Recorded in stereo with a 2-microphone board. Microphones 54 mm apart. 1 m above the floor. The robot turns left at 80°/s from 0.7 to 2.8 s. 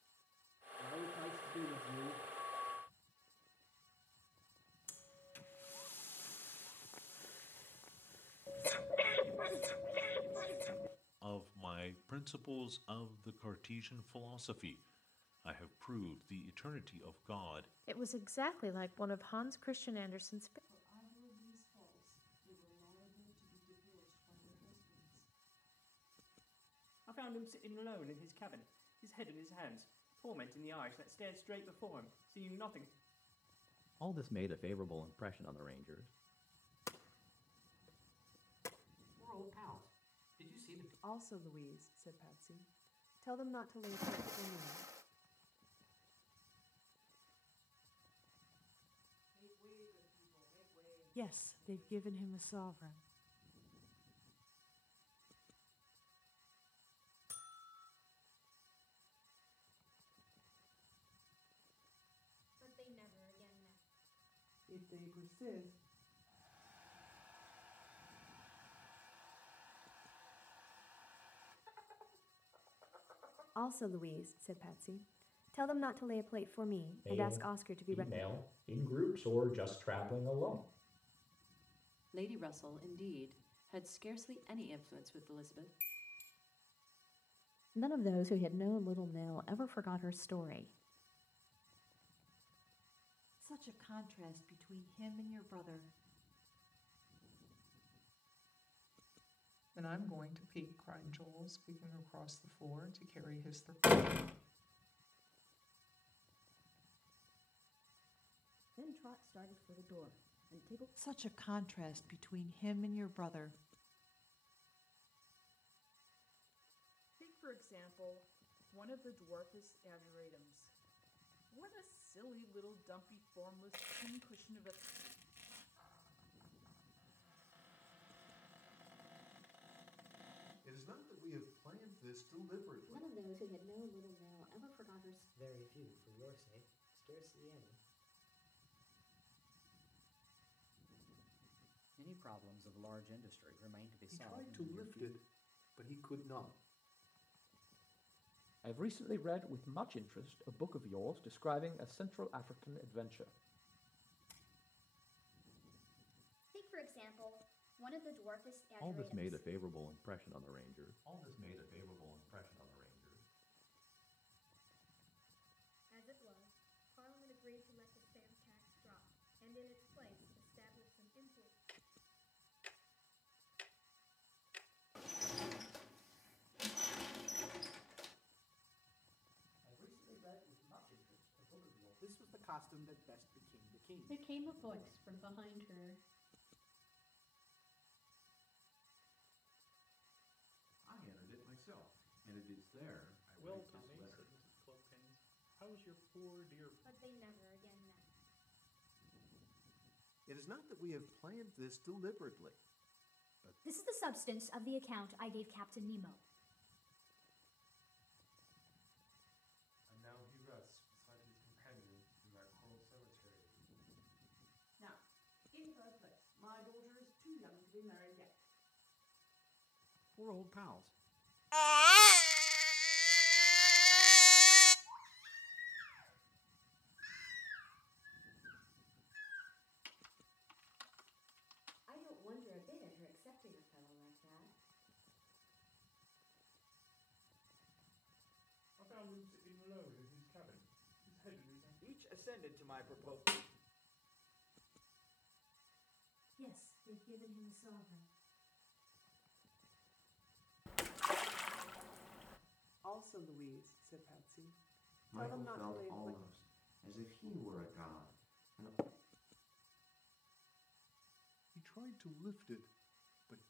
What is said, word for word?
Always nice to be with you. Of my principles of the Cartesian philosophy, I have proved the eternity of God. It was exactly like one of Hans Christian Andersen's. For either of these faults, they were liable to be divorced from their husbands. I found him sitting alone in his cabin, his head in his hands, tormenting the eyes that stared straight before him, seeing nothing. All this made a favorable impression on the Rangers. Poor old pals. Did you see the... Also, Louise, said Patsy. Tell them not to leave for me. Make way, good people, make way. Yes, they've given him a sovereign. But they never again met. If they persist... Also, Louise, said Patsy, tell them not to lay a plate for me Male, and ask Oscar to be female, re- in groups or just traveling alone. Lady Russell, indeed, had scarcely any influence with Elizabeth. None of those who had known little Nell ever forgot her story. Such a contrast between him and your brother. And I'm going to peek, cried Joel, squeaking across the floor to carry his th- Then Trot started for the door, and Tiggle... Such a contrast between him and your brother. Take, for example, one of the Dwarfus ageratums. What a silly little dumpy, formless pincushion of a... It is not that we have planned this deliberately. None of those who had known little Nell ever forgot her... Very few, for your sake. Scarcely any. Many problems of large industry remain to be he solved. He tried to lift it, but he could not. I have recently read with much interest a book of yours describing a Central African adventure. Take, for example... One of the Dwarfus ageratums. All this made a favorable impression on the Rangers. All this made a favorable impression on the Rangers. As it was, Parliament agreed to let the stamp tax drop, and in its place establish some import. I've recently read with much interest a book of yours. This was the costume that best became the king. There came a voice from behind her. I entered it myself, and it is there. I well, Tommy, said Missus Cloakpins, how's your poor dear... But they never again met. It is not that we have planned this deliberately, but... This is the substance of the account I gave Captain Nemo. And now he rests beside his companion in that coral cemetery. Now, in the first place, my daughter is too young to be married yet. Poor old pals. I don't wonder a bit at her accepting a fellow like that. I found him sitting alone in his cabin, his head in his hand. Each ascended to my proposal. Yes, they've given him a sovereign. Also, Louise, said Patsy. Michael not felt to almost as if he were a god. And he tried to lift it, but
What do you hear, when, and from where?
0.8 s a man speaking: 105° left, 2 m; by 2.3 s 15° right, 2 m
4.9 s breathing: 40° left (ahead or behind), 0.7 m
11.2 s a man speaking: 5° right (ahead or behind), 0.9 m
17.9 s a woman speaking: 55° left (ahead or behind), 0.7 m
20.7 s a woman speaking: 10° right (ahead or behind), 8 m
27.1 s a man speaking: 50° left (ahead or behind), 2 m
34.0 s a man speaking: 10° left (ahead or behind), 0.6 m
36.9 s hammering: 70° left (ahead or behind), 1.1 m
39.2 s a man speaking: 40° right (ahead or behind), 5.5 m
41.0 s a woman speaking: 65° left (ahead or behind), 1.2 m
43.8 s a splash: 80° right, 0.9 m
49.3 s a woman speaking: 70° right (ahead or behind), 9 m
51.1 s a woman speaking: 30° left (ahead or behind), 0.6 m
57.3 s a buzzer: 55° right (ahead or behind), 2.5 m
62.6 s a woman speaking: 5° right (ahead or behind), 5 m
64.7 s a woman speaking: 70° right (ahead or behind), 3 m
66.3 s a hair dryer: 30° right (ahead or behind), 4.5 m
71.7 s laughter: 50° right (ahead or behind), 3.5 m
73.5 s a woman speaking: 35° left (ahead or behind), 1.0 m
77.0 s a man speaking: 15° left (ahead or behind), 3 m
82.1 s a woman speaking: 10° right (ahead or behind), 1.9 m
85.8 s a chime: 50° left (ahead or behind), 3.5 m
87.8 s a woman speaking: 50° left (ahead or behind), 0.7 m
93.4 s a woman speaking: 35° right (ahead or behind), 1.6 m
99.8 s a woman speaking: 5° right (ahead or behind), 2 m
103.8 s a door slam: 35° right (ahead or behind), 2 m
108.8 s a woman speaking: 60° right (ahead or behind), 1.4 m
111.0 s a woman speaking: 25° left (ahead or behind), 0.8 m
117.2 s a woman speaking: 55° left (ahead or behind), 1.8 m
123.7 s crushing: 50° right (ahead or behind), 1.2 m
125.8 s a cupboard door: 45° right (ahead or behind), 5 m
130.6 s a man speaking: 75° right (ahead or behind), 5 m
132.9 s a woman speaking: 20° right (ahead or behind), 2.5 m
135.3 s a man speaking: 10° left (ahead or behind), 4.5 m
142.0 s a man speaking: 80° right, 1.6 m
144.1 s a man speaking: 45° left (ahead or behind), 2.5 m
148.6 s a man speaking: 5° left (ahead or behind), 0.7 m
154.3 s scissors: 35° left (ahead or behind), 5 m
156.5 s a woman speaking: 10° left (ahead or behind), 3 m
158.8 s a man speaking: 30° left (ahead or behind), 0.8 m
161.1 s a man speaking: 25° right (ahead or behind), 6 m
165.9 s a woman speaking: 30° right (ahead or behind), 5.5 m
171.7 s ticking: 25° left (ahead or behind), 0.6 m
174.9 s dishes clattering: centre (ahead or behind), 1.1 m
179.6 s a man speaking: 55° right (ahead or behind), 7 m
182.0 s a man speaking: 50° right (ahead or behind), 3 m
184.1 s a woman speaking: 35° right (ahead or behind), 2.5 m
190.8 s a man speaking: 60° right (ahead or behind), 8 m
193.4 s a man speaking: 35° left (ahead or behind), 3.5 m
196.8 s a woman speaking: 75° right (ahead or behind), 3.5 m
200.3 s a man speaking: 50° right (ahead or behind), 1.1 m
203.7 s a woman speaking: 50° right (ahead or behind), 1.8 m
209.9 s a man speaking: 70° right (ahead or behind), 6.5 m
214.8 s a woman speaking: 75° right (ahead or behind), 8 m
220.2 s a man speaking: 5° right (ahead or behind), 1.1 m
221.5 s a baby crying: 15° left (ahead or behind), 0.5 m
224.8 s a baby crying: 80° right, 5.5 m
229.8 s typing on a keyboard: 35° right (ahead or behind), 1.4 m
231.9 s a woman speaking: centre (ahead or behind), 4.5 m
238.8 s a man speaking: 60° right (ahead or behind), 4.5 m
241.8 s a man speaking: 40° right (ahead or behind), 2.5 m
243.3 s a snare drum: 50° right (ahead or behind), 1.2 m
246.4 s a woman speaking: 40° right (ahead or behind), 9.5 m
250.7 s a splash: centre (ahead or behind), 1.0 m
252.8 s a woman speaking: 35° left (ahead or behind), 2.5 m
255.1 s a man speaking: 25° right (ahead or behind), 9 m
258.8 s tapping: 5° left (ahead or behind), 0.6 m
261.6 s a man speaking: 10° left (ahead or behind), 1.2 m